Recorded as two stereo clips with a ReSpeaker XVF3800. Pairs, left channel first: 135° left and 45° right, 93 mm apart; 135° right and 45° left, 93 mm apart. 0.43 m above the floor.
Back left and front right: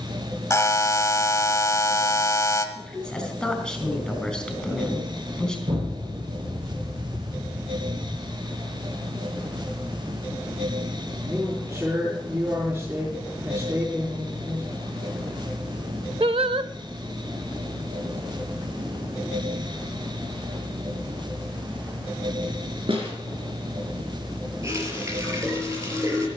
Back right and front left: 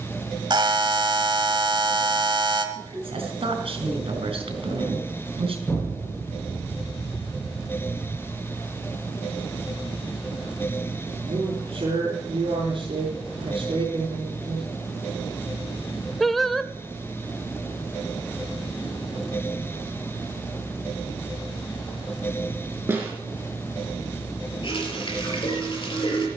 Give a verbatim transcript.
Sa Starch University. You, sir, you are mistaken. Mistaken.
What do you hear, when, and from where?
0.5 s a buzzer: 80° left, 1.5 m
2.8 s a woman speaking: 50° left, 4 m
5.7 s an explosion: 60° right, 7.5 m
11.2 s a man speaking: 20° left, 7 m
16.2 s singing: 45° right, 0.5 m
22.9 s a snare drum: 20° right, 3.5 m
24.6 s a running tap: 105° right, 5.5 m